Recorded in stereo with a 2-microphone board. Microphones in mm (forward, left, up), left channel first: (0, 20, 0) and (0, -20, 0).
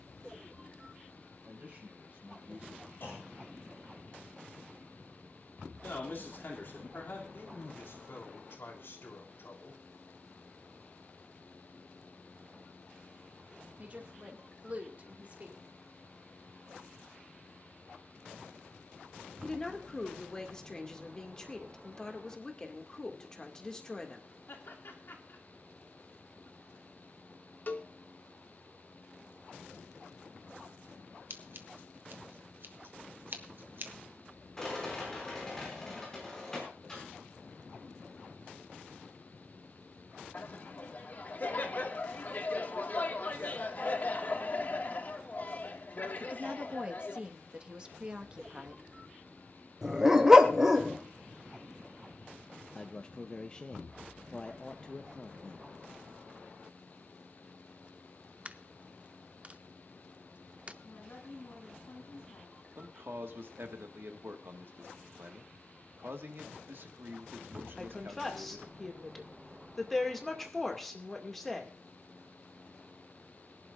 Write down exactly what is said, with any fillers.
Now, Missus Henderson, perhaps this fellow would try to stir up trouble. Major Flint flew to his feet. He did not approve the way the strangers were being treated and thought it was wicked and cruel to try to destroy them. He could not avoid seeing that he was preoccupied. I blushed for very shame, for I ought to have thought well. Some cause was evidently at work on this distant planet, causing him to disagree with his most I confess, he admitted, that there is much force in what you say.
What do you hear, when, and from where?
1.4 s a man speaking: 35° right (ahead or behind), 7 m
3.0 s a clunk: 55° left (ahead or behind), 9 m
5.8 s a man speaking: 65° left (ahead or behind), 2.5 m
7.3 s a man speaking: 75° left (ahead or behind), 3.5 m
13.8 s a woman speaking: 35° right (ahead or behind), 2 m
19.4 s a woman speaking: 20° left (ahead or behind), 2 m
24.5 s laughter: 75° left (ahead or behind), 2.5 m
27.7 s a cowbell: 45° left (ahead or behind), 1.1 m
31.3 s scissors: 60° right (ahead or behind), 1.3 m
34.6 s a rattle: 15° left (ahead or behind), 6 m
40.3 s laughter: 50° left (ahead or behind), 1.8 m
46.2 s a woman speaking: 25° right (ahead or behind), 1.4 m
49.8 s a dog barking: 15° right (ahead or behind), 1.3 m
52.8 s a man speaking: 25° left (ahead or behind), 0.7 m
58.5 s a dropped coin: 35° right (ahead or behind), 0.6 m
60.8 s a woman speaking: 60° left (ahead or behind), 7.5 m
62.8 s a man speaking: 65° right (ahead or behind), 1.7 m
67.8 s a woman speaking: 5° left (ahead or behind), 2 m